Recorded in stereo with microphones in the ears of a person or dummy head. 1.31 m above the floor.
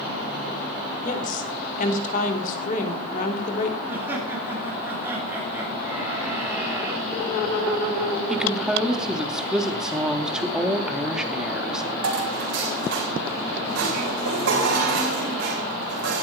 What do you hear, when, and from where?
1.0 s a woman speaking: 45° left (ahead or behind), 3 m
3.9 s laughter: 10° right (ahead or behind), 8.5 m
8.3 s a woman speaking: 5° right (ahead or behind), 2 m
12.0 s dishes clattering: 65° right (ahead or behind), 3 m